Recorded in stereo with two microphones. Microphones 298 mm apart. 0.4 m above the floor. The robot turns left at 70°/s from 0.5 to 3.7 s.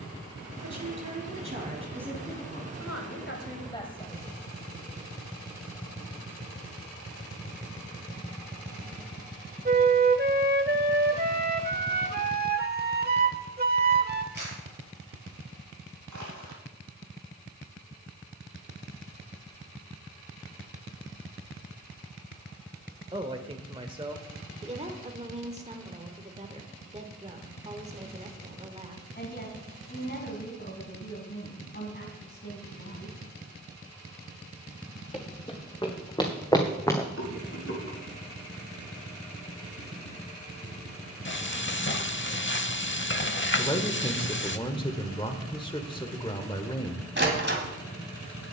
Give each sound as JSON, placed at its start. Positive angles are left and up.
{"t": 0.6, "sound": "a woman speaking", "azimuth_deg": -75, "distance_m": 3.5}
{"t": 2.8, "sound": "a woman speaking", "azimuth_deg": 85, "distance_m": 2.5}
{"t": 9.7, "sound": "a flute", "side_deg": -30, "distance_m": 0.9}
{"t": 14.3, "sound": "a camera shutter", "side_deg": -35, "distance_m": 7.0}
{"t": 16.1, "sound": "crushing", "side_deg": -70, "distance_m": 5.5}
{"t": 23.1, "sound": "a man speaking", "side_deg": -15, "distance_m": 1.1}
{"t": 24.6, "sound": "a woman speaking", "side_deg": -20, "distance_m": 1.4}
{"t": 29.1, "sound": "a woman speaking", "side_deg": 35, "distance_m": 2.5}
{"t": 35.1, "sound": "running footsteps", "side_deg": 20, "distance_m": 3.5}
{"t": 37.2, "sound": "a rattle", "side_deg": 50, "distance_m": 3.5}
{"t": 41.2, "sound": "frying", "side_deg": 40, "distance_m": 0.6}
{"t": 43.6, "sound": "a man speaking", "side_deg": 15, "distance_m": 1.2}
{"t": 47.2, "sound": "a door slam", "side_deg": -40, "distance_m": 2.0}